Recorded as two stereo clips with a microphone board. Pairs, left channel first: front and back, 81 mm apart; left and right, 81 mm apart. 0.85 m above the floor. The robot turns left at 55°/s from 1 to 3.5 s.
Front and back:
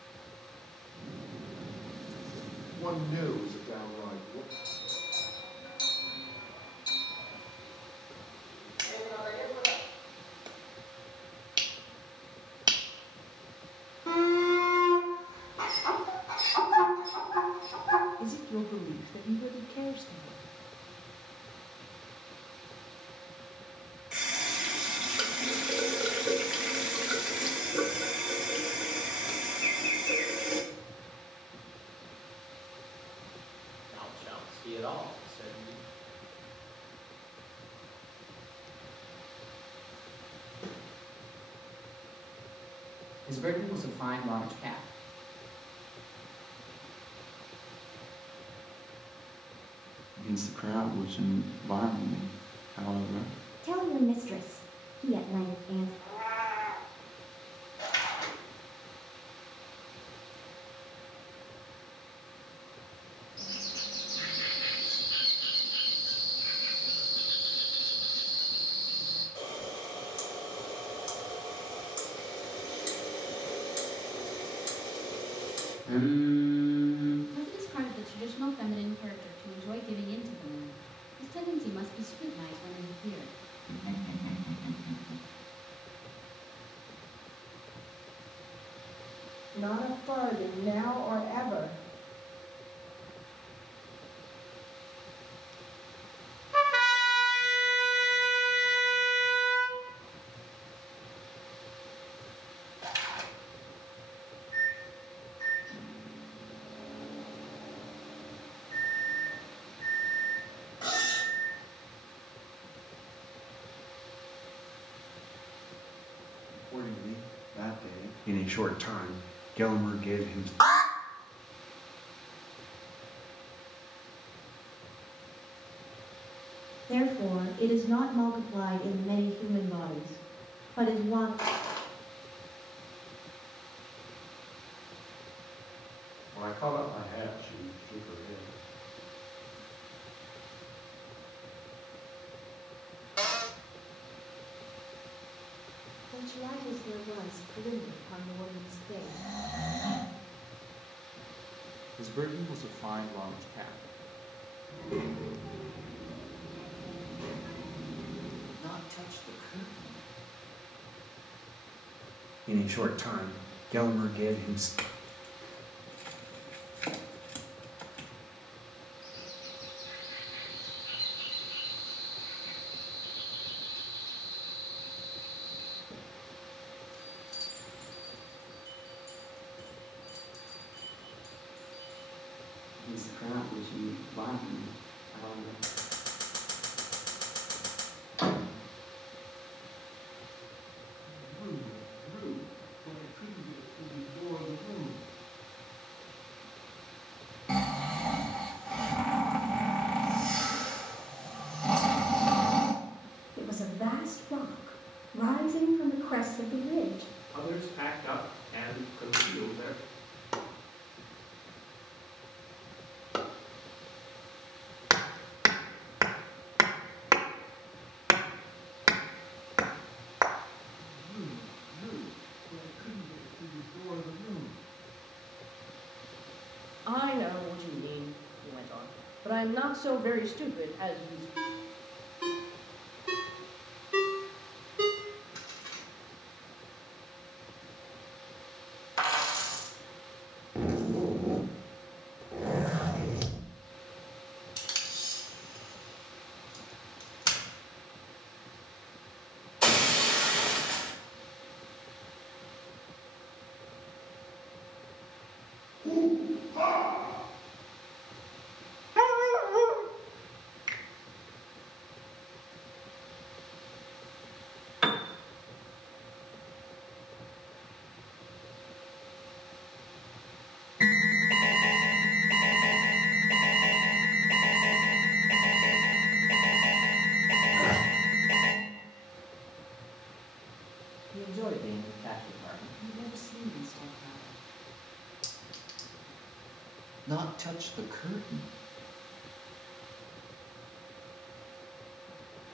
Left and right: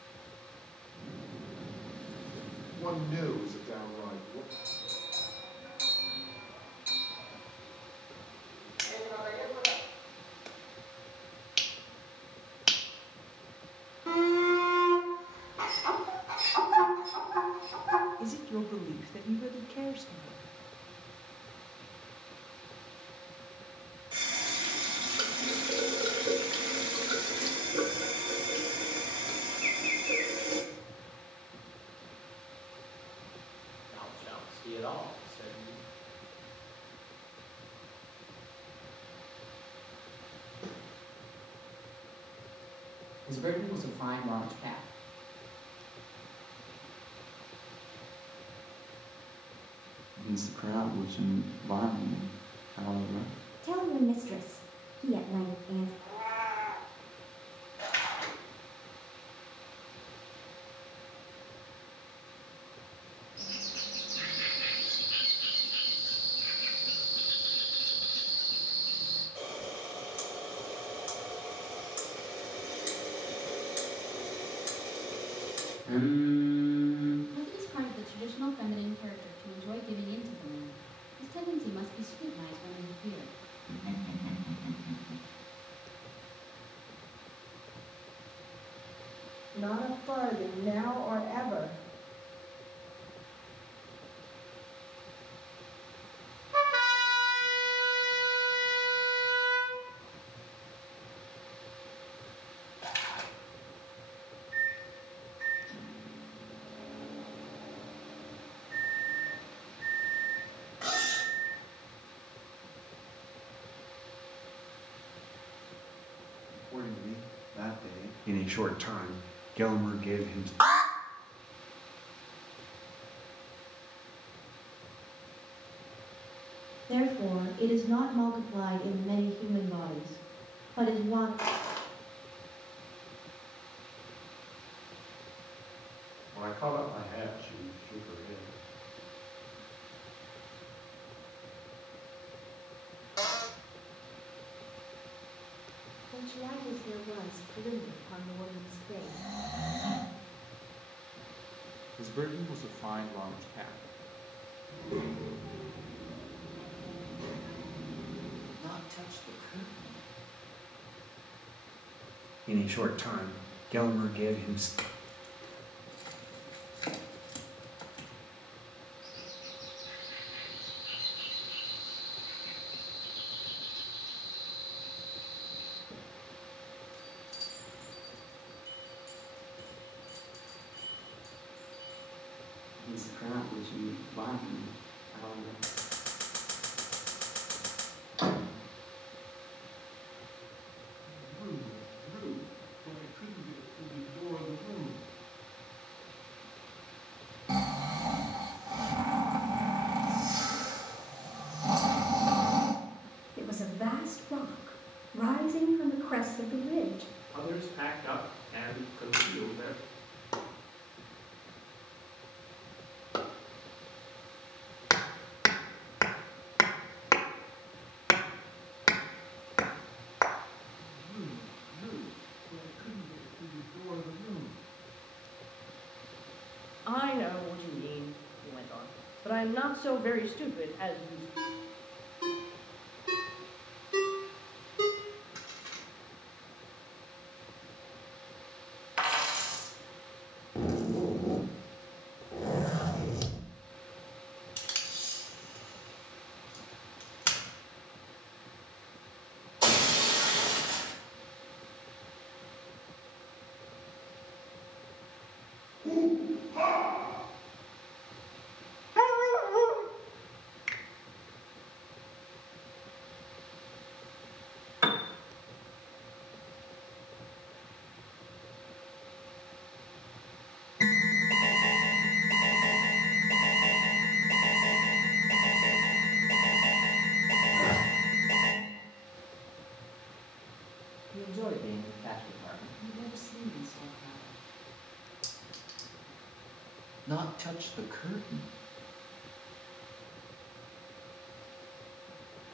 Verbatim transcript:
One knows a downright what. Is it your belief that nobody cares for you? Thou shalt see it all, said he. His burden was a fine large cat. Against the crowd which environed me, however. Tell your mistress, he at length answered. Um, How to describe the traditional feminine character to enjoy giving in to the man, whose tendency must be scrutinized when interfered. Not a farthing, now or ever. Accordingly, that day, in a short time, Gelimer gave him Therefore, it is not multiplied in many human bodies, but in one. When I caught up my hat, she shook her head. Such light as there was glimmered upon the woman's face. His burden was a fine large cat. Not touch the curtain. In a short time, Gelimer gave him. Against the crowd which environed me, however. Rude, rude, but I couldn't get through the door of the room. It was a vast rock, rising from the crest of the ridge. Others packed up and concealed their. I know what you mean, he went on, but I am not so very stupid as you. He enjoyed being in the cat department. He would never sleep in Star Tower. Not touch the curtain.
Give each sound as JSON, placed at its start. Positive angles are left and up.
{"t": 2.8, "sound": "a man speaking", "azimuth_deg": 30, "distance_m": 1.5}
{"t": 4.5, "sound": "a bell", "azimuth_deg": -25, "distance_m": 0.8}
{"t": 8.8, "sound": "a finger snap", "azimuth_deg": -175, "distance_m": 0.7}
{"t": 14.1, "sound": "a shout", "azimuth_deg": -30, "distance_m": 1.8}
{"t": 18.2, "sound": "a woman speaking", "azimuth_deg": 0, "distance_m": 0.7}
{"t": 24.1, "sound": "a running tap", "azimuth_deg": -100, "distance_m": 0.8}
{"t": 29.6, "sound": "a bird", "azimuth_deg": 10, "distance_m": 1.3}
{"t": 33.9, "sound": "a man speaking", "azimuth_deg": 115, "distance_m": 1.0}
{"t": 40.6, "sound": "a snare drum", "azimuth_deg": -55, "distance_m": 1.3}
{"t": 43.3, "sound": "a man speaking", "azimuth_deg": -100, "distance_m": 1.4}
{"t": 50.2, "sound": "a man speaking", "azimuth_deg": -100, "distance_m": 0.6}
{"t": 53.6, "sound": "a woman speaking", "azimuth_deg": -115, "distance_m": 0.6}
{"t": 56.0, "sound": "a cat meowing", "azimuth_deg": -70, "distance_m": 1.3}
{"t": 57.8, "sound": "a splash", "azimuth_deg": 30, "distance_m": 1.1}
{"t": 63.4, "sound": "a bird", "azimuth_deg": -20, "distance_m": 2.0}
{"t": 69.3, "sound": "a camera shutter", "azimuth_deg": -20, "distance_m": 1.8}
{"t": 75.8, "sound": "singing", "azimuth_deg": -25, "distance_m": 2.5}
{"t": 77.2, "sound": "a woman speaking", "azimuth_deg": -85, "distance_m": 1.1}
{"t": 83.7, "sound": "laughter", "azimuth_deg": -40, "distance_m": 2.0}
{"t": 89.5, "sound": "a woman speaking", "azimuth_deg": -25, "distance_m": 2.0}
{"t": 96.5, "sound": "a trumpet", "azimuth_deg": -95, "distance_m": 0.6}
{"t": 102.8, "sound": "a splash", "azimuth_deg": 140, "distance_m": 0.8}
{"t": 104.5, "sound": "a microwave", "azimuth_deg": -25, "distance_m": 2.5}
{"t": 110.8, "sound": "cutlery clinking", "azimuth_deg": 10, "distance_m": 2.0}
{"t": 116.5, "sound": "a man speaking", "azimuth_deg": -30, "distance_m": 1.8}
{"t": 118.3, "sound": "a man speaking", "azimuth_deg": -40, "distance_m": 0.5}
{"t": 120.6, "sound": "an alarm", "azimuth_deg": -30, "distance_m": 0.6}
{"t": 126.9, "sound": "a woman speaking", "azimuth_deg": -60, "distance_m": 1.4}
{"t": 131.4, "sound": "crushing", "azimuth_deg": 35, "distance_m": 1.1}
{"t": 136.3, "sound": "a man speaking", "azimuth_deg": -35, "distance_m": 2.5}
{"t": 143.2, "sound": "a cupboard door", "azimuth_deg": 70, "distance_m": 0.5}
{"t": 146.1, "sound": "a woman speaking", "azimuth_deg": 20, "distance_m": 0.9}
{"t": 149.0, "sound": "snoring", "azimuth_deg": -40, "distance_m": 2.0}
{"t": 152.0, "sound": "a man speaking", "azimuth_deg": -145, "distance_m": 0.5}
{"t": 154.7, "sound": "a child speaking", "azimuth_deg": -110, "distance_m": 1.2}
{"t": 158.6, "sound": "a woman speaking", "azimuth_deg": -50, "distance_m": 1.5}
{"t": 162.5, "sound": "a man speaking", "azimuth_deg": -145, "distance_m": 0.8}
{"t": 164.8, "sound": "a clink", "azimuth_deg": 65, "distance_m": 0.7}
{"t": 169.0, "sound": "a bird", "azimuth_deg": -40, "distance_m": 1.9}
{"t": 175.9, "sound": "a chime", "azimuth_deg": -40, "distance_m": 2.5}
{"t": 182.8, "sound": "a man speaking", "azimuth_deg": -15, "distance_m": 2.0}
{"t": 185.6, "sound": "scissors", "azimuth_deg": 15, "distance_m": 1.9}
{"t": 188.2, "sound": "a door slam", "azimuth_deg": -55, "distance_m": 1.0}
{"t": 191.1, "sound": "a man speaking", "azimuth_deg": -15, "distance_m": 1.4}
{"t": 197.5, "sound": "snoring", "azimuth_deg": -75, "distance_m": 0.6}
{"t": 203.4, "sound": "a woman speaking", "azimuth_deg": 15, "distance_m": 1.9}
{"t": 207.3, "sound": "a man speaking", "azimuth_deg": -35, "distance_m": 2.0}
{"t": 208.7, "sound": "a camera shutter", "azimuth_deg": -145, "distance_m": 0.6}
{"t": 210.3, "sound": "chopping", "azimuth_deg": 85, "distance_m": 0.6}
{"t": 214.9, "sound": "hammering", "azimuth_deg": 135, "distance_m": 0.6}
{"t": 220.8, "sound": "a man speaking", "azimuth_deg": -55, "distance_m": 1.7}
{"t": 226.9, "sound": "a woman speaking", "azimuth_deg": 155, "distance_m": 0.6}
{"t": 231.4, "sound": "a ringtone", "azimuth_deg": -110, "distance_m": 1.0}
{"t": 235.3, "sound": "a crack", "azimuth_deg": -35, "distance_m": 2.0}
{"t": 239.0, "sound": "a dropped coin", "azimuth_deg": -20, "distance_m": 1.4}
{"t": 240.6, "sound": "a zipper", "azimuth_deg": 120, "distance_m": 0.6}
{"t": 244.6, "sound": "tape being pulled", "azimuth_deg": 25, "distance_m": 1.1}
{"t": 249.6, "sound": "breaking glass", "azimuth_deg": -80, "distance_m": 1.3}
{"t": 255.8, "sound": "a shout", "azimuth_deg": 0, "distance_m": 2.0}
{"t": 259.0, "sound": "a dog barking", "azimuth_deg": 145, "distance_m": 0.8}
{"t": 260.7, "sound": "a finger snap", "azimuth_deg": -175, "distance_m": 0.6}
{"t": 264.8, "sound": "a piano", "azimuth_deg": -100, "distance_m": 0.7}
{"t": 270.8, "sound": "an alarm", "azimuth_deg": 115, "distance_m": 0.9}
{"t": 277.5, "sound": "a zipper", "azimuth_deg": 100, "distance_m": 0.7}
{"t": 281.1, "sound": "a man speaking", "azimuth_deg": 35, "distance_m": 1.2}
{"t": 282.8, "sound": "a woman speaking", "azimuth_deg": 85, "distance_m": 1.0}
{"t": 285.2, "sound": "a clink", "azimuth_deg": -30, "distance_m": 1.0}
{"t": 287.1, "sound": "a woman speaking", "azimuth_deg": -155, "distance_m": 0.8}